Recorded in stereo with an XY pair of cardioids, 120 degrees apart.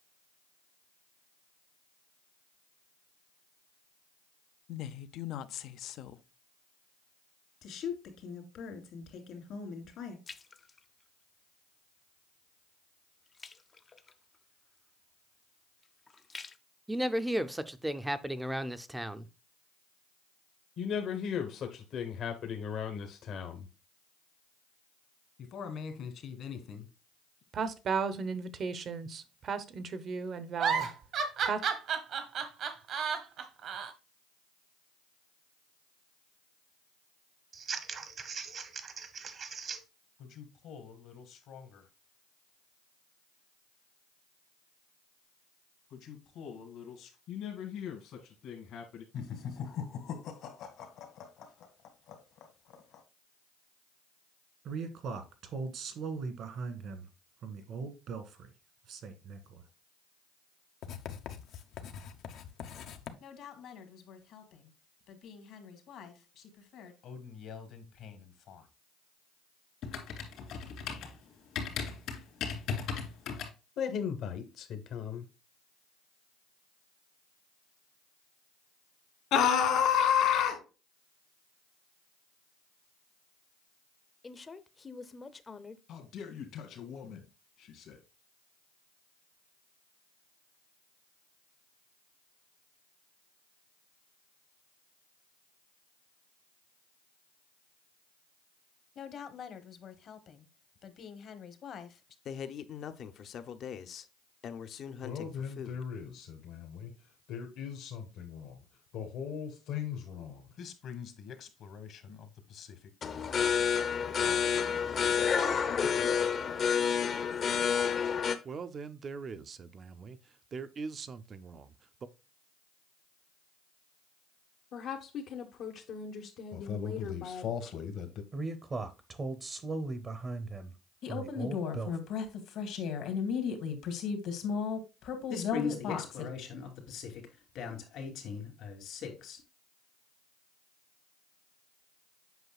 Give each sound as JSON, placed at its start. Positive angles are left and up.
{"t": 4.7, "sound": "a woman speaking", "azimuth_deg": 65, "distance_m": 0.6}
{"t": 7.6, "sound": "a woman speaking", "azimuth_deg": 65, "distance_m": 2.5}
{"t": 10.3, "sound": "a splash", "azimuth_deg": 25, "distance_m": 0.5}
{"t": 16.9, "sound": "a man speaking", "azimuth_deg": -10, "distance_m": 0.6}
{"t": 20.8, "sound": "a man speaking", "azimuth_deg": 55, "distance_m": 1.1}
{"t": 25.4, "sound": "a man speaking", "azimuth_deg": 55, "distance_m": 1.6}
{"t": 27.5, "sound": "a woman speaking", "azimuth_deg": -50, "distance_m": 0.8}
{"t": 30.6, "sound": "a giggle", "azimuth_deg": -60, "distance_m": 1.2}
{"t": 37.5, "sound": "scissors", "azimuth_deg": -45, "distance_m": 1.0}
{"t": 40.2, "sound": "a man speaking", "azimuth_deg": 65, "distance_m": 1.7}
{"t": 45.9, "sound": "a man speaking", "azimuth_deg": 70, "distance_m": 2.0}
{"t": 47.3, "sound": "a man speaking", "azimuth_deg": 65, "distance_m": 2.0}
{"t": 49.1, "sound": "laughter", "azimuth_deg": 65, "distance_m": 1.9}
{"t": 54.6, "sound": "a man speaking", "azimuth_deg": -65, "distance_m": 1.5}
{"t": 60.8, "sound": "writing", "azimuth_deg": 65, "distance_m": 0.9}
{"t": 63.2, "sound": "a woman speaking", "azimuth_deg": 65, "distance_m": 2.0}
{"t": 67.0, "sound": "a man speaking", "azimuth_deg": 65, "distance_m": 1.7}
{"t": 69.8, "sound": "typing on a keyboard", "azimuth_deg": 65, "distance_m": 2.5}
{"t": 73.8, "sound": "a man speaking", "azimuth_deg": 60, "distance_m": 1.2}
{"t": 79.3, "sound": "a scream", "azimuth_deg": 70, "distance_m": 2.5}
{"t": 84.2, "sound": "a woman speaking", "azimuth_deg": 20, "distance_m": 0.7}
{"t": 85.9, "sound": "a man speaking", "azimuth_deg": 65, "distance_m": 2.0}
{"t": 99.0, "sound": "a woman speaking", "azimuth_deg": 50, "distance_m": 1.1}
{"t": 102.2, "sound": "a man speaking", "azimuth_deg": 55, "distance_m": 0.8}
{"t": 105.0, "sound": "a man speaking", "azimuth_deg": 70, "distance_m": 1.5}
{"t": 110.6, "sound": "a man speaking", "azimuth_deg": 60, "distance_m": 1.5}
{"t": 113.0, "sound": "an alarm", "azimuth_deg": 40, "distance_m": 0.8}
{"t": 118.5, "sound": "a man speaking", "azimuth_deg": -40, "distance_m": 0.6}
{"t": 124.7, "sound": "a woman speaking", "azimuth_deg": 70, "distance_m": 1.2}
{"t": 126.5, "sound": "a man speaking", "azimuth_deg": 60, "distance_m": 1.5}
{"t": 128.3, "sound": "a man speaking", "azimuth_deg": -30, "distance_m": 0.8}
{"t": 131.0, "sound": "a woman speaking", "azimuth_deg": 70, "distance_m": 2.0}
{"t": 135.3, "sound": "a man speaking", "azimuth_deg": 65, "distance_m": 2.5}